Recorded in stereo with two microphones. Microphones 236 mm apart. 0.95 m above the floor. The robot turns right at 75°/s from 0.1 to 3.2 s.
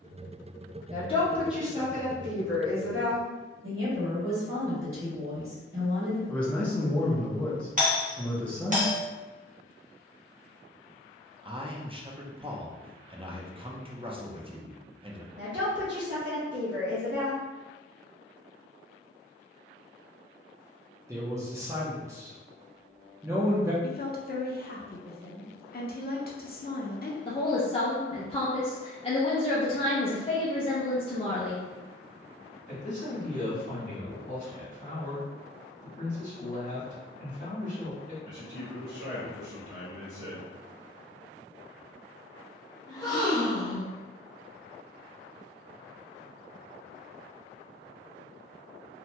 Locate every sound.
0.9 s a woman speaking: 140° left, 1.1 m; by 3.3 s 50° right, 1.1 m
3.6 s a woman speaking: 50° right (ahead or behind), 1.8 m
6.3 s a man speaking: 5° left (ahead or behind), 0.6 m
7.8 s a doorbell: 35° right (ahead or behind), 1.0 m
11.4 s a man speaking: 25° right (ahead or behind), 0.5 m
15.4 s a woman speaking: 50° right (ahead or behind), 1.1 m
21.1 s a man speaking: 15° right (ahead or behind), 0.7 m
23.8 s a woman speaking: 40° left (ahead or behind), 0.6 m
27.2 s a woman speaking: 25° left (ahead or behind), 0.6 m
32.7 s a man speaking: 35° left (ahead or behind), 1.3 m
38.2 s a man speaking: 75° right (ahead or behind), 1.4 m
42.9 s a gasp: 15° left (ahead or behind), 0.9 m